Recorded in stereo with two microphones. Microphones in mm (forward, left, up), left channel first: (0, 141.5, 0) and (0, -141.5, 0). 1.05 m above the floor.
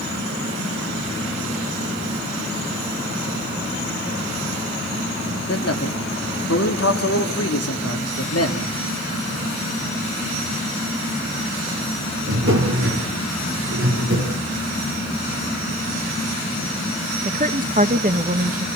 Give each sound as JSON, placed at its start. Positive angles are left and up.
{"t": 5.5, "sound": "a man speaking", "side_deg": 55, "distance_m": 3.0}
{"t": 12.3, "sound": "a drawer", "side_deg": -45, "distance_m": 4.5}
{"t": 17.2, "sound": "a woman speaking", "side_deg": -30, "distance_m": 1.2}